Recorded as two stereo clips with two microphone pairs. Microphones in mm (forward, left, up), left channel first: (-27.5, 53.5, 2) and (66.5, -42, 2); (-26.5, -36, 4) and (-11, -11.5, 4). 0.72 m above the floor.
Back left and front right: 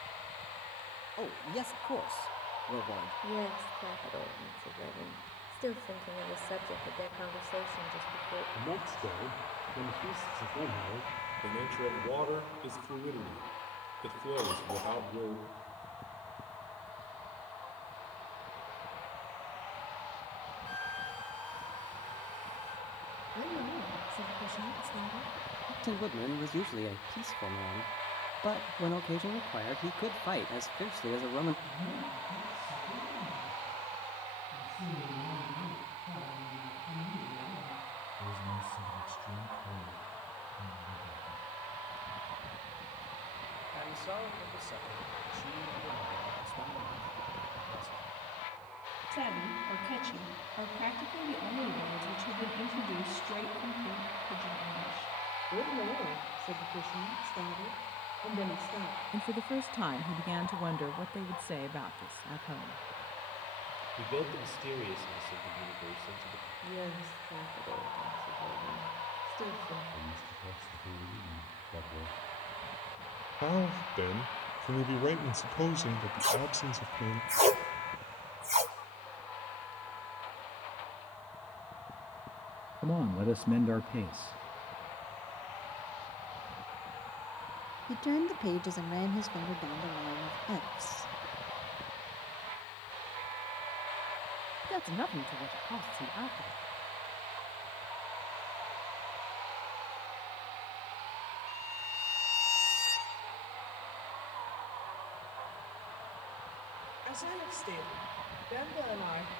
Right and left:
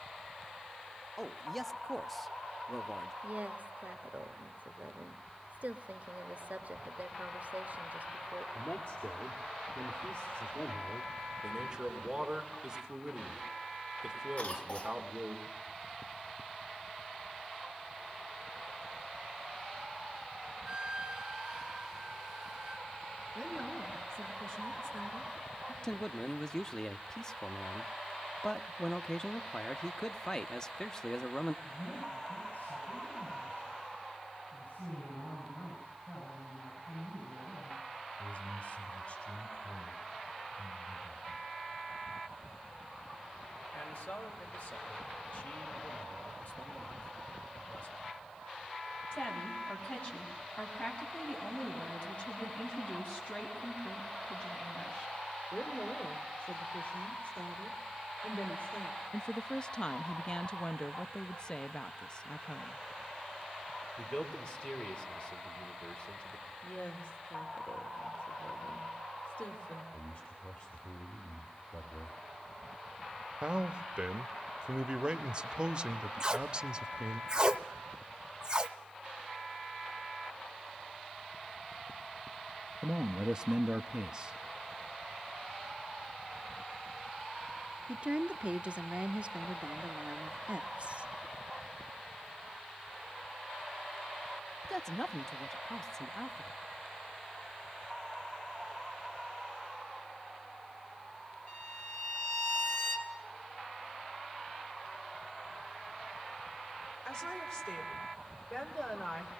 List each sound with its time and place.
1.2 s a man speaking: 165° left, 0.6 m
3.2 s a woman speaking: 65° left, 1.0 m
8.6 s a man speaking: 130° right, 1.9 m
11.4 s a man speaking: 15° right, 3 m
14.4 s a cough: 110° right, 1.3 m
20.6 s a flute: 15° right, 2 m
23.4 s a woman speaking: 60° right, 6.5 m
25.8 s a man speaking: 170° right, 0.6 m
31.6 s a man speaking: 135° right, 9.5 m
38.2 s a man speaking: 145° right, 3 m
43.7 s a man speaking: 105° right, 3 m
49.1 s a woman speaking: 80° right, 5.5 m
55.5 s a woman speaking: 155° right, 3.5 m
59.1 s a woman speaking: 110° right, 0.5 m
64.0 s a man speaking: 70° right, 3 m
66.6 s a woman speaking: 105° right, 2.5 m
69.9 s a man speaking: 105° right, 2.5 m
73.4 s a man speaking: 115° left, 0.7 m
76.2 s tape being pulled: 5° right, 0.9 m
82.8 s a man speaking: 15° left, 0.7 m
87.9 s a woman speaking: 90° left, 0.6 m
94.6 s a woman speaking: 150° right, 0.6 m
101.5 s a violin: 85° right, 3.5 m
107.0 s a woman speaking: 60° right, 3 m